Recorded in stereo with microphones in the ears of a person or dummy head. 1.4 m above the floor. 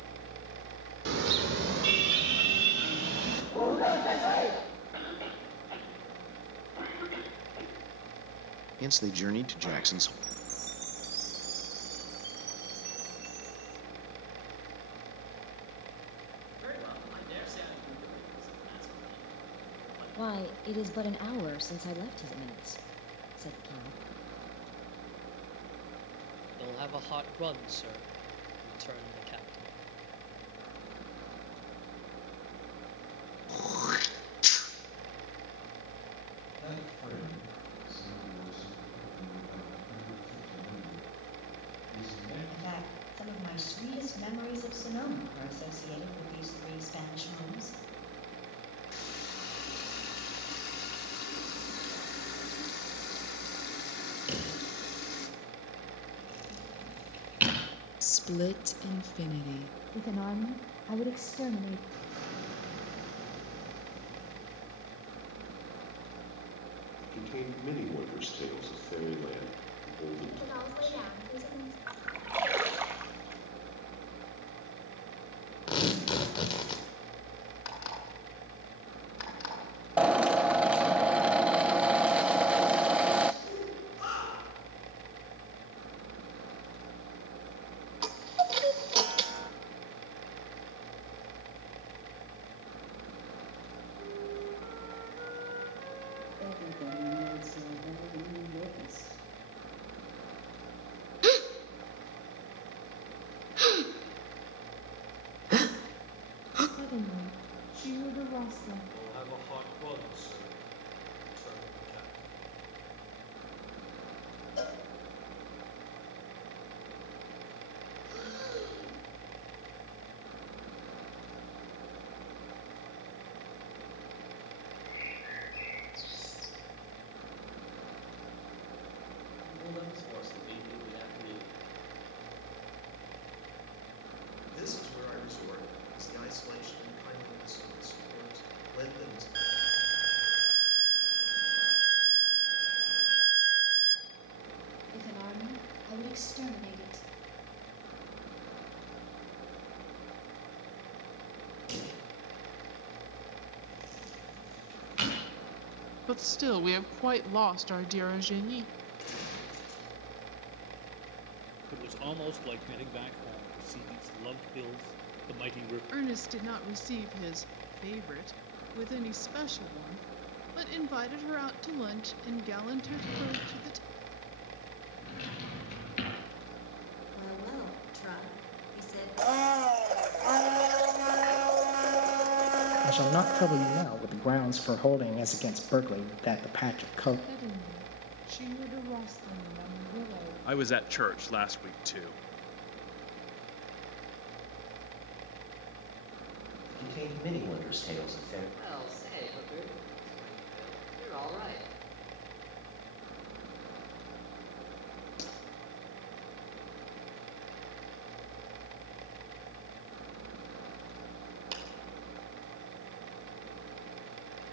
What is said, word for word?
Hence they journeyed to Jackson's home. Very well. I dare say I can do it. Why, it is but an hour since I left His Eminence, said the Count. You'll have a hot run, sir, returned the captain. That friend, said Morrison, who about one hundred fifty numbered, is next. In fact, some of my sweetest memories of Sonoma are associated with these three Spanish homes. Split infinity. With an army, I would exterminate. Contained many wondrous tales of fairyland and olden times. Everybody needs a very new locust. Suddenly, she heard a rustling. You'll have a hot run, sir, returned the captain. He pulled up his horse and bade me good afternoon. This is where I resort, as the isolation and kindliness of this port lend them. With an army, I would exterminate it. But still, we have quite lost our dear Eugenie. It was almost like getting back home to see these loved hills, the mighty river. Ernest did not receive his favorite with any special warmth, but invited her out to lunch and gallanted her to the t- Well, well, Trot, he said. I shall not trouble you now with the grounds for holding as against Berkeley that the patch of coat. Suddenly, she heard a rustling among the willows. I was at church last week, too. It contained many wondrous tales of fairy. Well, say, Hooker, exclaimed Phil, you're all right.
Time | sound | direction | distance
1.1 | a car horn | 65° right (ahead or behind) | 2.5 m
3.5 | a shout | 15° left (ahead or behind) | 2.5 m
4.9 | a cough | 20° right (ahead or behind) | 7 m
8.8 | a man speaking | 65° right (ahead or behind) | 0.5 m
10.2 | a chime | 50° right (ahead or behind) | 1.5 m
16.6 | a man speaking | 75° right (ahead or behind) | 5.5 m
20.2 | a woman speaking | 30° left (ahead or behind) | 0.9 m
26.6 | a man speaking | 40° right (ahead or behind) | 0.9 m
33.5 | throat clearing | 55° left (ahead or behind) | 1.1 m
36.6 | a man speaking | 35° left (ahead or behind) | 9 m
42.5 | a woman speaking | 35° left (ahead or behind) | 6 m
48.9 | a running tap | 60° left (ahead or behind) | 2.5 m
54.3 | a drawer | 10° right (ahead or behind) | 9.5 m
58.0 | a woman speaking | 40° left (ahead or behind) | 0.6 m
59.9 | a woman speaking | 15° left (ahead or behind) | 1.0 m
61.9 | an explosion | 70° right (ahead or behind) | 7.5 m
67.0 | a man speaking | 30° left (ahead or behind) | 4.5 m
70.3 | a woman speaking | 75° left (ahead or behind) | 6 m
71.9 | a splash | 15° right (ahead or behind) | 1.1 m
75.7 | tearing paper | 30° left (ahead or behind) | 3 m
77.7 | an alarm clock | 75° left (ahead or behind) | 7.5 m
80.0 | a drill | 10° right (ahead or behind) | 0.9 m
83.4 | a shout | 85° left | 7 m
88.0 | a chime | 30° right (ahead or behind) | 1.3 m
94.0 | a flute | 30° right (ahead or behind) | 3 m
96.4 | a woman speaking | 45° right (ahead or behind) | 2.5 m
101.2 | a gasp | 50° right (ahead or behind) | 1.2 m
106.8 | a woman speaking | 35° left (ahead or behind) | 2.5 m
108.9 | a man speaking | 25° left (ahead or behind) | 5.5 m
114.6 | a cowbell | 75° left (ahead or behind) | 3 m
118.0 | breathing | 85° right | 5.5 m
124.8 | a bird | 20° left (ahead or behind) | 9.5 m
129.4 | a man speaking | 25° left (ahead or behind) | 7.5 m
134.5 | a man speaking | 85° left | 7 m
139.3 | a violin | 55° right (ahead or behind) | 0.7 m
144.9 | a woman speaking | 20° right (ahead or behind) | 3.5 m
151.7 | a drawer | 40° right (ahead or behind) | 7 m
156.1 | a woman speaking | 85° right | 0.7 m
159.0 | a gunshot | 45° left (ahead or behind) | 5 m
161.7 | a man speaking | 40° right (ahead or behind) | 1.0 m
165.9 | a woman speaking | 65° right (ahead or behind) | 0.9 m
172.8 | a drawer | 50° left (ahead or behind) | 6.5 m
177.1 | a woman speaking | 85° left | 4.5 m
179.2 | a blender | 45° right (ahead or behind) | 1.0 m
182.8 | a man speaking | 30° left (ahead or behind) | 0.9 m
187.3 | a woman speaking | 40° right (ahead or behind) | 2.5 m
190.4 | a man speaking | 55° left (ahead or behind) | 0.5 m
196.7 | a man speaking | 15° left (ahead or behind) | 8.5 m
198.5 | a man speaking | 15° right (ahead or behind) | 4 m
205.2 | a pop | 45° left (ahead or behind) | 5.5 m
211.5 | a clap | 30° right (ahead or behind) | 4.5 m